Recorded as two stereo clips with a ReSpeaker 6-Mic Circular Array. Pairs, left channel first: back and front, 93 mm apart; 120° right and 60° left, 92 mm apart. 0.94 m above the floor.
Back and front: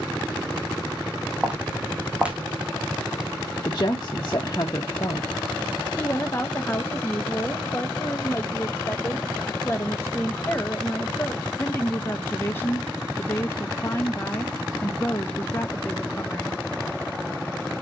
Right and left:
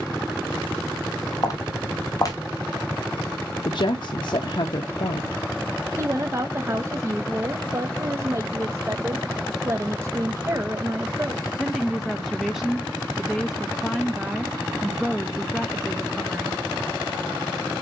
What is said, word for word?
The Jackson set had their fun. He went about the house as usual, but as might be expected, fled in extreme terror at my approach. Pending these observations, the days were flying by, and Rose was rapidly recovering.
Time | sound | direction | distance
1.4 | footsteps | 75° right | 2 m
3.6 | a woman speaking | 130° right | 0.9 m
6.0 | a woman speaking | 120° left | 0.6 m
11.6 | a woman speaking | 140° left | 0.7 m